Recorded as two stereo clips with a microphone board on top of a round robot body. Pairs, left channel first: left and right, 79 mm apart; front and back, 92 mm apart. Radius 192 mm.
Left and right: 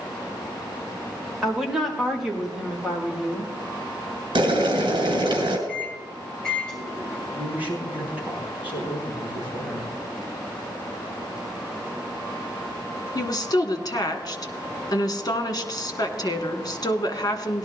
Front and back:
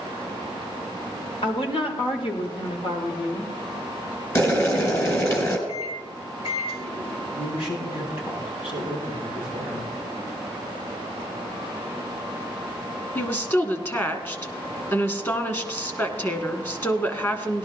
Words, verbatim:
I would not argue with him if I were you. Well, we shouldn't get to talk so openly before him. He was still detached, an astonished spectator, still but half involved.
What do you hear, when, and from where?
1.4 s a woman speaking: 5° right, 3 m
4.3 s boiling: 60° right, 2.5 m
5.7 s a microwave: 10° left, 4 m
7.3 s a man speaking: 20° right, 7 m
13.2 s a woman speaking: 60° left, 2 m